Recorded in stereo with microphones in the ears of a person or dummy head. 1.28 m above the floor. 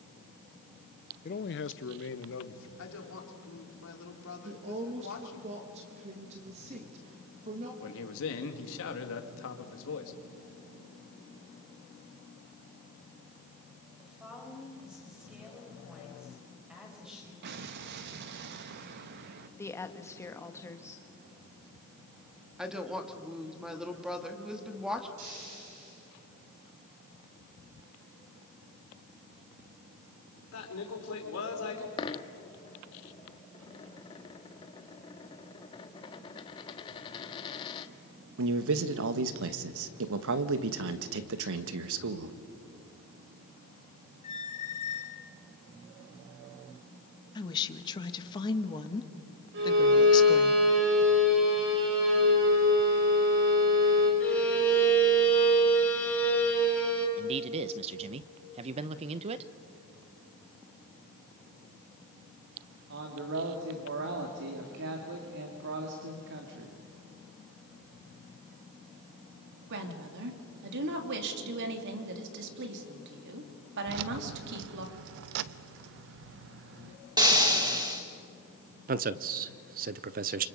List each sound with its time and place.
1.2 s a man speaking: 35° left (ahead or behind), 0.6 m; by 2.7 s 70° left (ahead or behind), 1.9 m
2.8 s a woman speaking: 75° left (ahead or behind), 3 m
4.4 s a woman speaking: 40° right (ahead or behind), 2 m
7.8 s a man speaking: 70° left (ahead or behind), 2 m
14.0 s a woman speaking: 5° right (ahead or behind), 6 m
17.4 s an explosion: 55° right (ahead or behind), 1.0 m
19.6 s a woman speaking: 15° left (ahead or behind), 1.3 m
22.6 s a woman speaking: centre (ahead or behind), 1.9 m
25.2 s frying: 70° right (ahead or behind), 8.5 m
30.5 s a man speaking: 80° left, 4 m
32.0 s a dropped coin: 25° left (ahead or behind), 1.1 m
38.4 s a man speaking: 70° right (ahead or behind), 1.2 m
44.2 s a squeak: 35° left (ahead or behind), 1.4 m
47.4 s a woman speaking: 25° left (ahead or behind), 1.5 m
49.5 s a violin: 65° right (ahead or behind), 6 m
54.2 s a violin: 10° left (ahead or behind), 5 m
57.2 s a man speaking: 30° right (ahead or behind), 0.6 m
62.9 s a man speaking: 65° right (ahead or behind), 2.5 m
69.7 s a woman speaking: 65° right (ahead or behind), 3 m
73.9 s keys jangling: 60° right (ahead or behind), 0.5 m
77.2 s frying: 20° right (ahead or behind), 1.9 m
78.9 s a man speaking: 45° right (ahead or behind), 0.7 m